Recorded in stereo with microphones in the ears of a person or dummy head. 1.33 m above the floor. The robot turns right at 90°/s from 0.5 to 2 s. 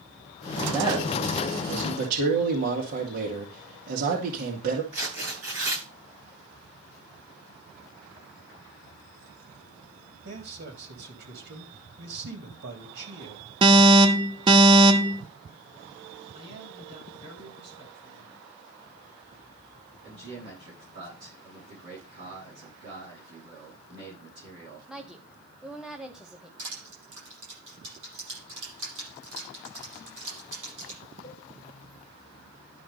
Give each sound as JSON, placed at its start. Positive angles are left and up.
{"t": 0.7, "sound": "a man speaking", "azimuth_deg": 180, "distance_m": 2.0}
{"t": 4.9, "sound": "tearing paper", "side_deg": -60, "distance_m": 9.0}
{"t": 10.2, "sound": "a man speaking", "side_deg": -70, "distance_m": 3.0}
{"t": 13.6, "sound": "an alarm", "side_deg": -30, "distance_m": 1.6}
{"t": 16.3, "sound": "a man speaking", "side_deg": -25, "distance_m": 5.0}
{"t": 20.0, "sound": "a man speaking", "side_deg": -55, "distance_m": 8.5}
{"t": 24.9, "sound": "a woman speaking", "side_deg": 0, "distance_m": 1.4}
{"t": 26.6, "sound": "crushing", "side_deg": -60, "distance_m": 7.5}
{"t": 31.2, "sound": "a cowbell", "side_deg": 65, "distance_m": 1.7}